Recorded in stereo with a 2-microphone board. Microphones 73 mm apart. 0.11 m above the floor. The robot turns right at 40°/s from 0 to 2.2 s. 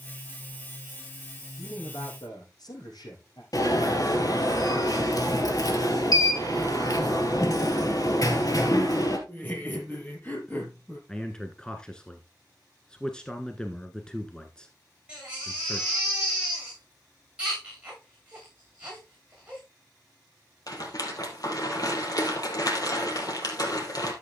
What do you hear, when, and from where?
1.6 s a man speaking: 50° left (ahead or behind), 5.5 m; by 3.4 s 70° left (ahead or behind), 5.5 m
3.5 s an alarm: 60° left (ahead or behind), 2 m
9.3 s laughter: 25° left (ahead or behind), 4 m
11.1 s a man speaking: 10° left (ahead or behind), 1.3 m
15.1 s a baby crying: 15° right (ahead or behind), 9 m
20.7 s a rattle: 60° left (ahead or behind), 3 m